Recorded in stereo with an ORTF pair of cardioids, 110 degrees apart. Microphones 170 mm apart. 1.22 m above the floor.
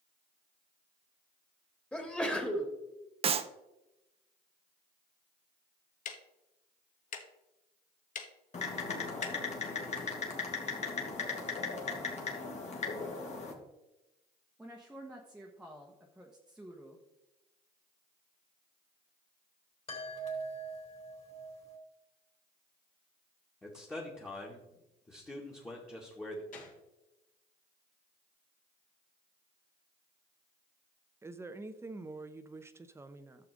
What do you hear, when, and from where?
1.9 s a sneeze: 5° left, 2.0 m
3.2 s a clap: 35° right, 0.7 m
6.0 s ticking: 50° left, 1.3 m
8.5 s typing on a keyboard: 40° left, 2 m
14.6 s a woman speaking: 5° right, 1.2 m
19.9 s a chime: 35° left, 4 m
23.6 s a man speaking: 15° left, 2 m
26.5 s a gunshot: 50° left, 3 m
31.2 s a woman speaking: 15° right, 0.8 m